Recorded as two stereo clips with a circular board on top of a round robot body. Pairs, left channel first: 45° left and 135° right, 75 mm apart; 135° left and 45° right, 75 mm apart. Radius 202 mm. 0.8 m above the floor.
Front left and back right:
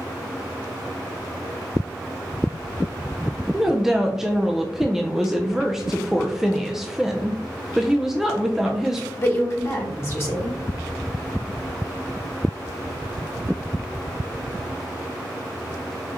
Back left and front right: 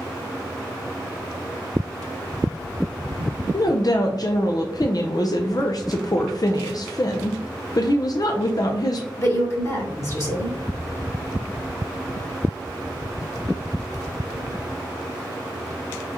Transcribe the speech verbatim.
No doubt general opinion was adverse to poor Phineas Finn, but he was not without his... But you'll come back, Mister Silver.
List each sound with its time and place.
3.5 s a woman speaking: 140° left, 0.5 m
9.2 s a woman speaking: 90° left, 1.6 m